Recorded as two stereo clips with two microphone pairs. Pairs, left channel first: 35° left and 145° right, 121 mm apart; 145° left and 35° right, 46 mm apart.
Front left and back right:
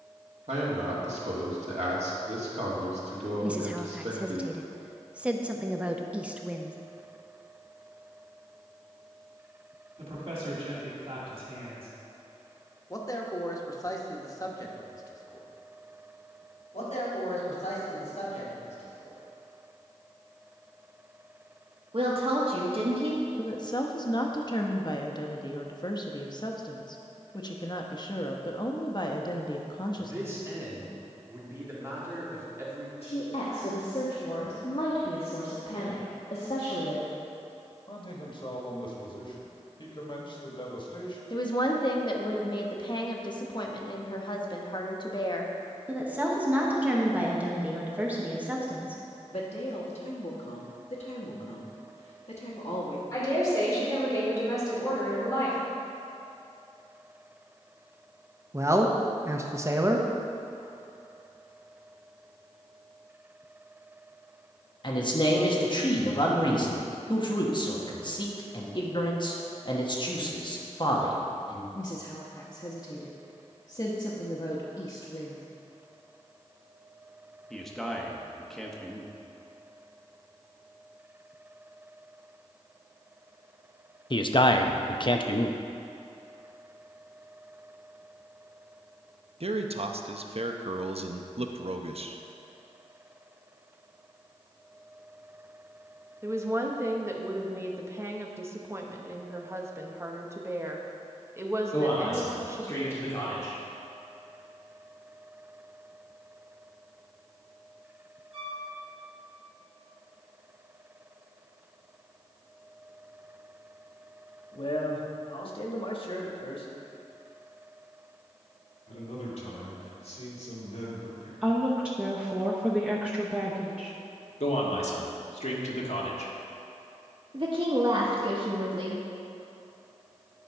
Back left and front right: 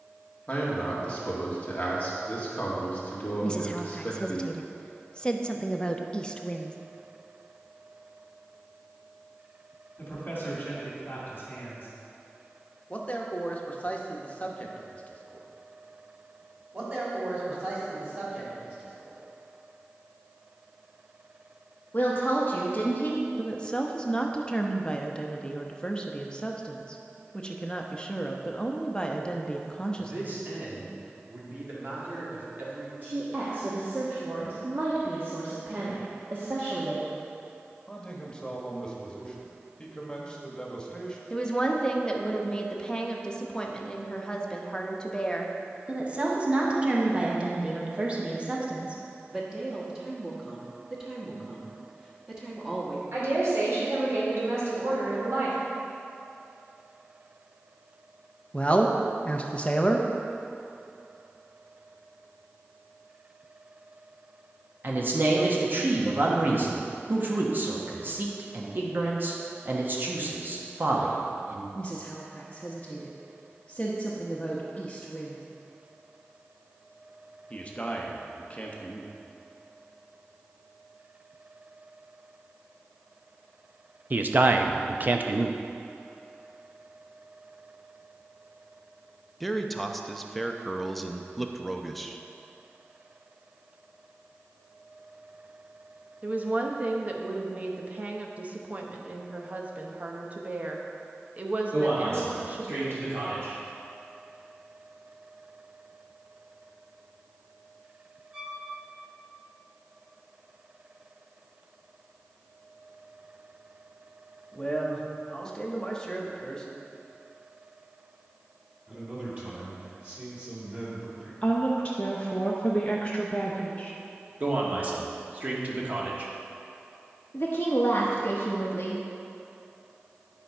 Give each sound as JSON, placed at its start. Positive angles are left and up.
{"t": 0.5, "sound": "a man speaking", "azimuth_deg": -160, "distance_m": 1.9}
{"t": 3.4, "sound": "a woman speaking", "azimuth_deg": 155, "distance_m": 0.5}
{"t": 10.0, "sound": "a man speaking", "azimuth_deg": -175, "distance_m": 2.5}
{"t": 12.9, "sound": "a man speaking", "azimuth_deg": 90, "distance_m": 0.9}
{"t": 16.7, "sound": "a man speaking", "azimuth_deg": 15, "distance_m": 3.0}
{"t": 21.9, "sound": "a woman speaking", "azimuth_deg": -175, "distance_m": 1.1}
{"t": 23.4, "sound": "a woman speaking", "azimuth_deg": 80, "distance_m": 0.7}
{"t": 30.0, "sound": "a man speaking", "azimuth_deg": -75, "distance_m": 2.0}
{"t": 33.0, "sound": "a woman speaking", "azimuth_deg": 5, "distance_m": 1.1}
{"t": 37.9, "sound": "a man speaking", "azimuth_deg": 75, "distance_m": 1.2}
{"t": 41.3, "sound": "a woman speaking", "azimuth_deg": 75, "distance_m": 0.9}
{"t": 45.9, "sound": "a woman speaking", "azimuth_deg": -75, "distance_m": 1.0}
{"t": 49.3, "sound": "a woman speaking", "azimuth_deg": 40, "distance_m": 1.2}
{"t": 53.1, "sound": "a woman speaking", "azimuth_deg": -30, "distance_m": 2.5}
{"t": 58.5, "sound": "a man speaking", "azimuth_deg": 175, "distance_m": 0.7}
{"t": 64.8, "sound": "a man speaking", "azimuth_deg": -5, "distance_m": 1.3}
{"t": 71.8, "sound": "a woman speaking", "azimuth_deg": 80, "distance_m": 0.8}
{"t": 77.5, "sound": "a man speaking", "azimuth_deg": 120, "distance_m": 0.9}
{"t": 84.1, "sound": "a man speaking", "azimuth_deg": 0, "distance_m": 0.5}
{"t": 89.4, "sound": "a man speaking", "azimuth_deg": -130, "distance_m": 0.6}
{"t": 96.2, "sound": "a woman speaking", "azimuth_deg": -80, "distance_m": 0.8}
{"t": 101.7, "sound": "a man speaking", "azimuth_deg": -30, "distance_m": 2.5}
{"t": 108.3, "sound": "a violin", "azimuth_deg": -110, "distance_m": 3.0}
{"t": 114.5, "sound": "a man speaking", "azimuth_deg": 70, "distance_m": 1.2}
{"t": 118.9, "sound": "a man speaking", "azimuth_deg": 15, "distance_m": 2.5}
{"t": 121.4, "sound": "a woman speaking", "azimuth_deg": 145, "distance_m": 0.8}
{"t": 124.4, "sound": "a man speaking", "azimuth_deg": 15, "distance_m": 1.3}
{"t": 127.3, "sound": "a woman speaking", "azimuth_deg": 170, "distance_m": 1.0}